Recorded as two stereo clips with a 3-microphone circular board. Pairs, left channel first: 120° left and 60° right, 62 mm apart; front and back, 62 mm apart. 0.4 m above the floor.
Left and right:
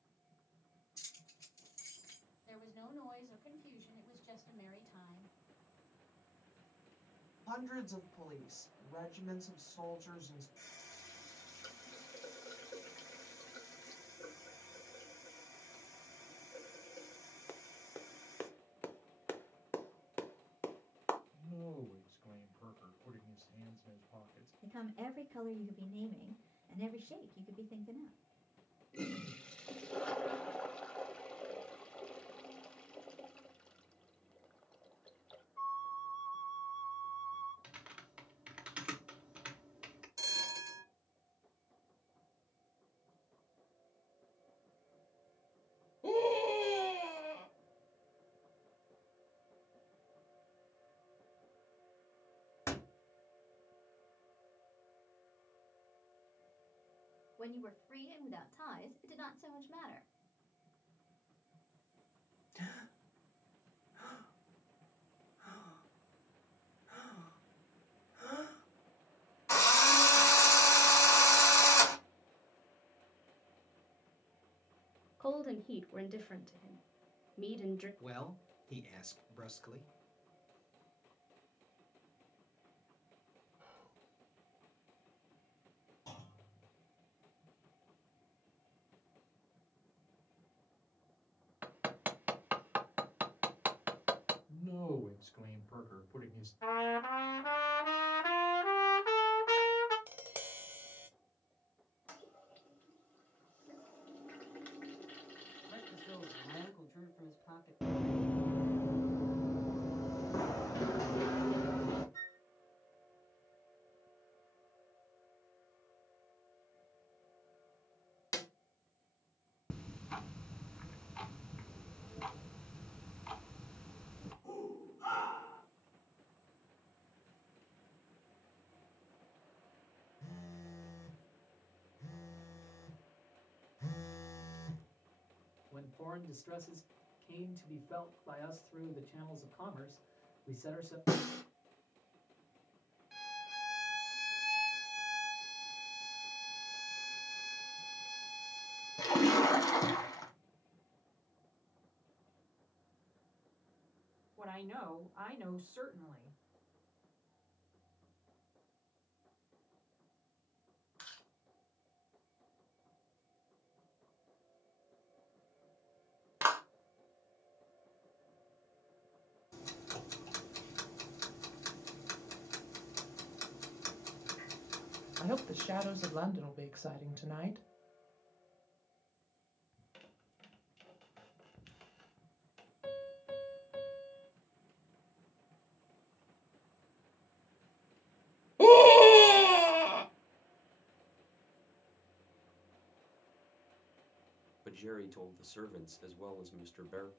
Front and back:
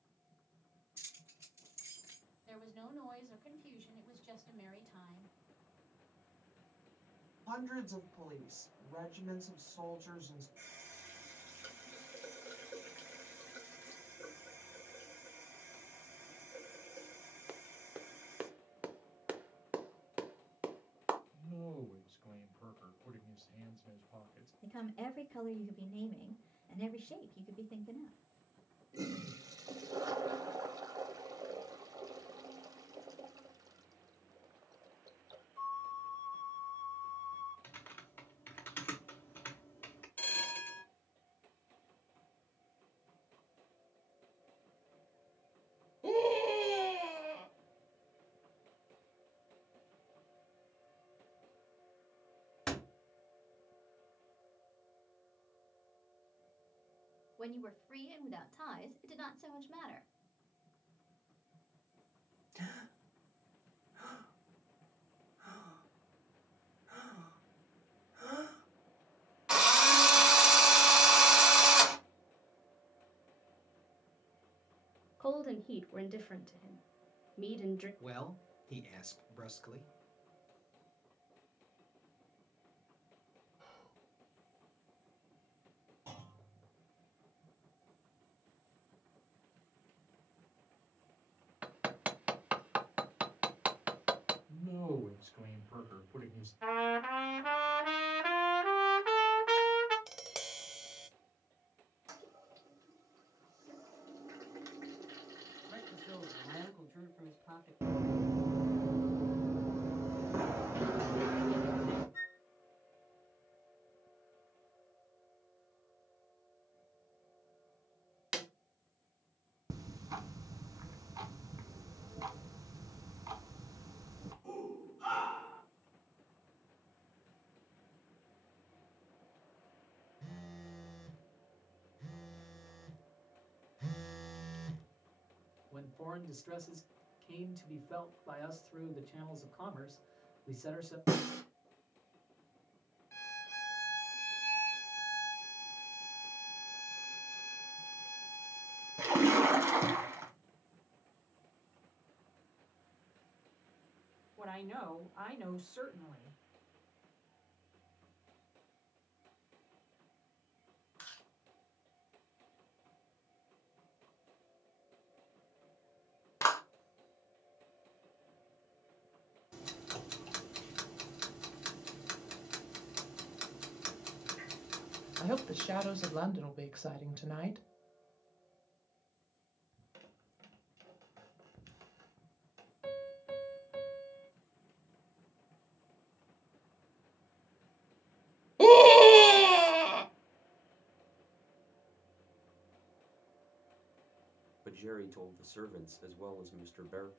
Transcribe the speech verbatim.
There was no noise or confusion. It was just a merry time. Hundreds of police, regiments of soldiers, and "No!" exclaimed Perker, putting his hands in his pockets. They come every color you could be naming, and every shape you could be thinking of. When you were free and without ties, it did not so much matter. Cold and heat were indifferent to him. Meat and drink... Well? He asked brusquely. "No!" exclaimed Perker, putting his... Breakfast-Bill's uncle drew it from his pocket. When foreign distresses came to be felt by us through the channels of commerce, we set ourselves... What I know, I know certainly. I hope the Shadows of London will be exciting tonight. But Jerry told the servants as well as Mister Bear.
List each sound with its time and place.
1.0 s keys jangling: 130° left, 3 m; by 2.2 s 155° left, 3 m
2.5 s a woman speaking: 105° left, 3 m
7.5 s a woman speaking: 135° left, 3.5 m
10.6 s a running tap: 130° left, 1.8 m
17.5 s a clap: 135° left, 0.7 m
21.3 s a man speaking: 100° left, 2.0 m
24.6 s a woman speaking: 45° right, 1.3 m
28.9 s a toilet flushing: 165° right, 0.5 m
35.6 s a flute: 155° left, 2.5 m
37.6 s typing on a keyboard: straight ahead, 1.0 m
40.2 s a bell: 60° right, 0.5 m
46.0 s a scream: 100° left, 1.6 m
52.7 s a door slam: 85° left, 2.5 m
57.4 s a woman speaking: 80° left, 1.6 m
62.5 s a gasp: 155° left, 2.5 m
69.5 s a drill: 110° left, 1.7 m
75.2 s a woman speaking: 60° left, 1.1 m
78.0 s a man speaking: 60° left, 0.8 m
83.6 s whispering: 90° right, 1.0 m
86.1 s a clunk: 135° left, 3 m
91.6 s hammering: 115° right, 0.6 m
94.5 s a man speaking: 135° left, 3 m
96.6 s a trumpet: 105° left, 1.7 m
100.1 s tapping: 100° right, 0.5 m
102.1 s a toilet flushing: straight behind, 1.6 m
105.7 s a man speaking: 120° left, 3.5 m
107.8 s running footsteps: 145° right, 0.6 m; by 112.0 s 130° left, 2 m
112.1 s a flute: 135° left, 3.5 m
118.3 s a snare drum: 105° left, 1.2 m
119.7 s ticking: 165° right, 0.7 m
124.4 s a shout: 90° left, 3 m
130.2 s a phone buzzing: 90° left, 0.6 m
135.7 s a man speaking: 85° left, 1.8 m
141.1 s a snare drum: 150° left, 3 m
143.1 s a violin: 30° left, 0.8 m
149.0 s a splash: 135° left, 1.0 m
154.4 s a woman speaking: 110° right, 1.6 m
161.0 s chewing: 60° left, 1.5 m
166.4 s a clap: 20° right, 0.9 m
169.5 s ticking: 110° left, 1.7 m
175.2 s a woman speaking: 115° right, 1.4 m
179.7 s a squeak: 155° right, 0.8 m
182.8 s a piano: 65° left, 1.3 m
188.6 s a scream: 80° left, 1.2 m
194.7 s a man speaking: 155° right, 1.1 m